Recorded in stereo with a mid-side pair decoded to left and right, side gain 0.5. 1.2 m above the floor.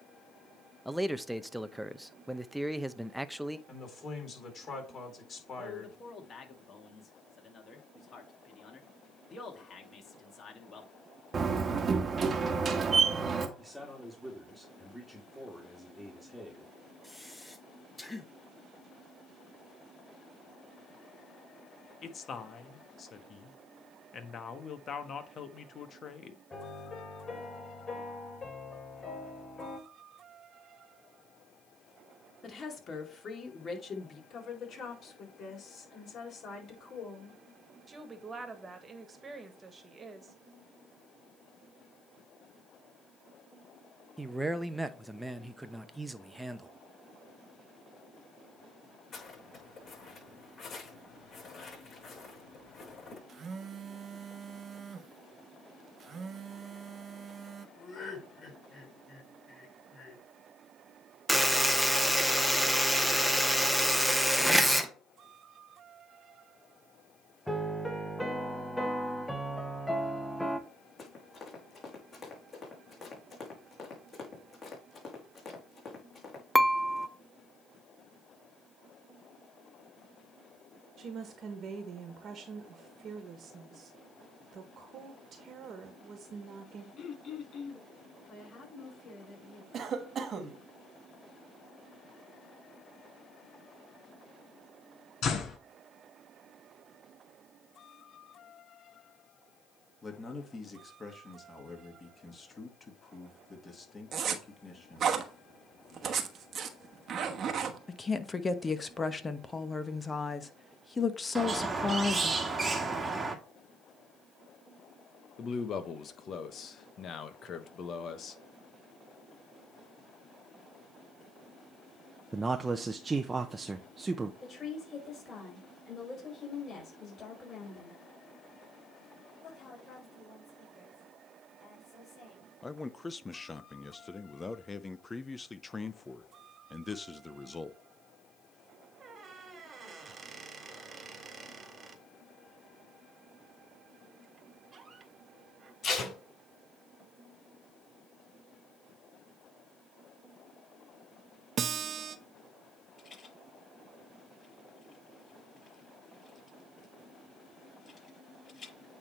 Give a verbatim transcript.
A later stage still occurs, when the theory has been actually... And the flames of the tripods expired. Oh, the poor old bag of bones, said another, whose heart took pity on her. The old hag may sit inside and, well... He sat on his withers, and reaching forward as he ate his hay. It's thine, said he, and now wilt thou not help me to a trade? But Hesper, free, rich, and beat, covered the chops with this and set aside to cool. She will be glad of that, inexperienced as she is. He rarely met with a man he could not easily handle. She must convey the impression of fearlessness, though cold terror was knocking. I have no fear that you... Let none of these expressions, however, be construed to prove the distinct recognition. I can't forget the expression in Paul Irving's eyes. He looked so surprised. The blue bubble was close. Now it curved below us. The Nautilus's chief officer, Super... The trees hid the sky, and the little human nest was dark around them. Look how it runs through one's fingers, and so sane. I went Christmas shopping yesterday without having previously trained for it, and this is the result.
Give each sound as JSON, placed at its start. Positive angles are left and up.
{"t": 0.8, "sound": "a man speaking", "azimuth_deg": -5, "distance_m": 0.7}
{"t": 3.7, "sound": "a man speaking", "azimuth_deg": 45, "distance_m": 4.0}
{"t": 5.6, "sound": "a man speaking", "azimuth_deg": 45, "distance_m": 2.5}
{"t": 11.3, "sound": "a door slam", "azimuth_deg": -40, "distance_m": 1.3}
{"t": 13.6, "sound": "a man speaking", "azimuth_deg": 0, "distance_m": 2.0}
{"t": 17.0, "sound": "breathing", "azimuth_deg": 10, "distance_m": 1.3}
{"t": 22.0, "sound": "a man speaking", "azimuth_deg": 45, "distance_m": 1.3}
{"t": 26.5, "sound": "a piano", "azimuth_deg": 35, "distance_m": 6.0}
{"t": 32.4, "sound": "a woman speaking", "azimuth_deg": 40, "distance_m": 2.5}
{"t": 34.3, "sound": "a woman speaking", "azimuth_deg": 55, "distance_m": 4.0}
{"t": 37.9, "sound": "a woman speaking", "azimuth_deg": -30, "distance_m": 1.7}
{"t": 44.2, "sound": "a man speaking", "azimuth_deg": -10, "distance_m": 0.9}
{"t": 49.1, "sound": "footsteps", "azimuth_deg": 45, "distance_m": 5.5}
{"t": 53.3, "sound": "a phone buzzing", "azimuth_deg": -45, "distance_m": 0.8}
{"t": 57.8, "sound": "laughter", "azimuth_deg": 25, "distance_m": 5.0}
{"t": 61.3, "sound": "a buzzer", "azimuth_deg": 0, "distance_m": 1.1}
{"t": 67.5, "sound": "a piano", "azimuth_deg": 5, "distance_m": 1.3}
{"t": 71.0, "sound": "running footsteps", "azimuth_deg": 35, "distance_m": 4.5}
{"t": 76.5, "sound": "dishes clattering", "azimuth_deg": 5, "distance_m": 0.5}
{"t": 81.0, "sound": "a woman speaking", "azimuth_deg": -55, "distance_m": 1.6}
{"t": 87.0, "sound": "throat clearing", "azimuth_deg": 60, "distance_m": 4.5}
{"t": 88.3, "sound": "a woman speaking", "azimuth_deg": 40, "distance_m": 5.5}
{"t": 89.7, "sound": "a cough", "azimuth_deg": -50, "distance_m": 1.6}
{"t": 95.2, "sound": "a door slam", "azimuth_deg": 60, "distance_m": 4.5}
{"t": 100.0, "sound": "a man speaking", "azimuth_deg": 25, "distance_m": 2.0}
{"t": 104.1, "sound": "a zipper", "azimuth_deg": -55, "distance_m": 1.2}
{"t": 107.9, "sound": "a woman speaking", "azimuth_deg": 25, "distance_m": 1.1}
{"t": 111.3, "sound": "a squeak", "azimuth_deg": -25, "distance_m": 1.5}
{"t": 115.4, "sound": "a man speaking", "azimuth_deg": 50, "distance_m": 1.3}
{"t": 122.3, "sound": "a man speaking", "azimuth_deg": -25, "distance_m": 0.8}
{"t": 124.4, "sound": "a woman speaking", "azimuth_deg": 30, "distance_m": 4.5}
{"t": 129.4, "sound": "a woman speaking", "azimuth_deg": 50, "distance_m": 3.5}
{"t": 132.6, "sound": "a man speaking", "azimuth_deg": 20, "distance_m": 0.7}
{"t": 139.0, "sound": "a squeak", "azimuth_deg": -40, "distance_m": 1.7}
{"t": 145.8, "sound": "tape being pulled", "azimuth_deg": 45, "distance_m": 4.5}
{"t": 151.6, "sound": "a guitar", "azimuth_deg": -50, "distance_m": 0.7}
{"t": 153.0, "sound": "a rattle", "azimuth_deg": 30, "distance_m": 6.0}